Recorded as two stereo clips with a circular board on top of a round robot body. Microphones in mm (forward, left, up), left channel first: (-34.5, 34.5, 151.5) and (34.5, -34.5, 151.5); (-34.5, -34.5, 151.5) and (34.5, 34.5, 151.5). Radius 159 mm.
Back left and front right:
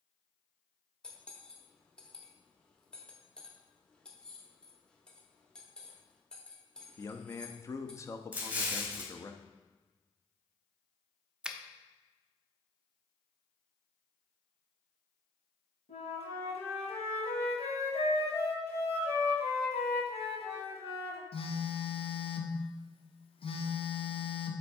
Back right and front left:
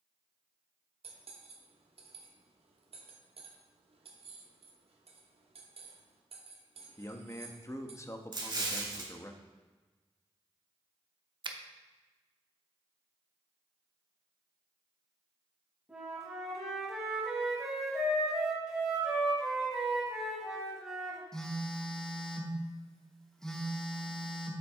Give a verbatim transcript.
The young man threw himself upon the bench with a weapon.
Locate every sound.
1.0 s cutlery clinking: 55° left, 1.0 m
7.0 s a man speaking: straight behind, 0.8 m
8.3 s an explosion: 25° left, 1.3 m
11.4 s a finger snap: 35° left, 0.7 m
15.9 s a flute: 130° left, 1.7 m
21.3 s a phone buzzing: 140° left, 1.0 m